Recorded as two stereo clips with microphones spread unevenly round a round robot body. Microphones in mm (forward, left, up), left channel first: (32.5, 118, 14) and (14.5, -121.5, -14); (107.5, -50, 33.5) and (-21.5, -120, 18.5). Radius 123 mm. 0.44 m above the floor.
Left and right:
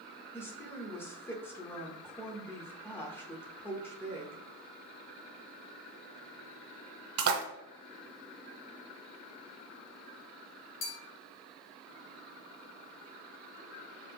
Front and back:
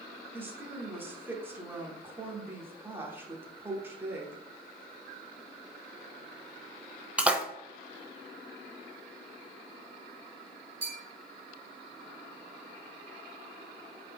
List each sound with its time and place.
0.3 s a woman speaking: 170° left, 0.7 m
7.2 s a splash: 70° right, 0.8 m
10.8 s a bell: 140° left, 1.8 m